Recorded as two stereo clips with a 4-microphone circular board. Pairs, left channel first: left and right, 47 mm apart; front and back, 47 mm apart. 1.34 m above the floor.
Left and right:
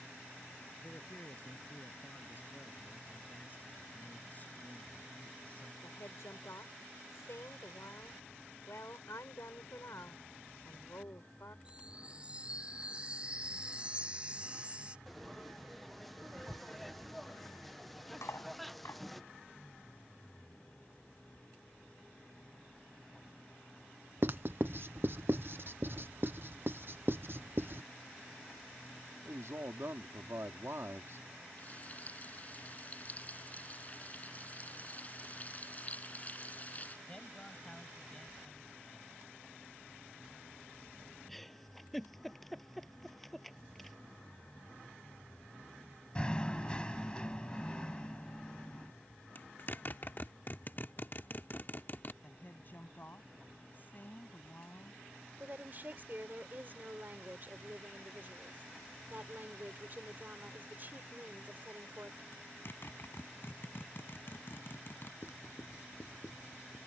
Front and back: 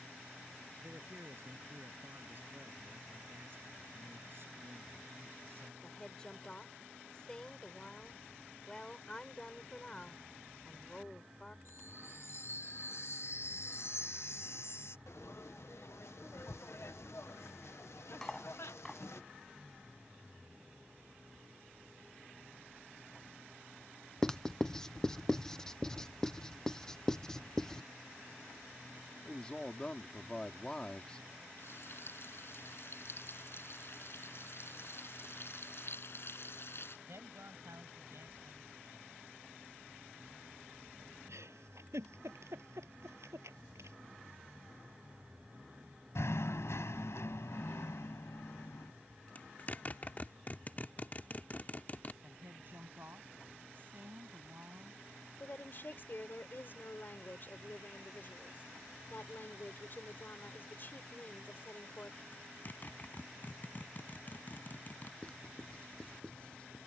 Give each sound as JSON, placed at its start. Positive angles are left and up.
{"t": 0.8, "sound": "a man speaking", "azimuth_deg": 130}
{"t": 5.8, "sound": "a woman speaking", "azimuth_deg": 75}
{"t": 11.7, "sound": "a chime", "azimuth_deg": -25}
{"t": 15.1, "sound": "frying", "azimuth_deg": 0}
{"t": 18.2, "sound": "cutlery clinking", "azimuth_deg": 80}
{"t": 24.2, "sound": "writing", "azimuth_deg": -75}
{"t": 29.2, "sound": "a man speaking", "azimuth_deg": -70}
{"t": 31.6, "sound": "frying", "azimuth_deg": 35}
{"t": 37.1, "sound": "a man speaking", "azimuth_deg": 160}
{"t": 41.3, "sound": "a giggle", "azimuth_deg": 175}
{"t": 46.1, "sound": "knocking", "azimuth_deg": 20}
{"t": 49.4, "sound": "a zipper", "azimuth_deg": 50}
{"t": 52.2, "sound": "a woman speaking", "azimuth_deg": 135}
{"t": 55.4, "sound": "a woman speaking", "azimuth_deg": -40}
{"t": 62.3, "sound": "a zipper", "azimuth_deg": 50}
{"t": 65.2, "sound": "writing", "azimuth_deg": 65}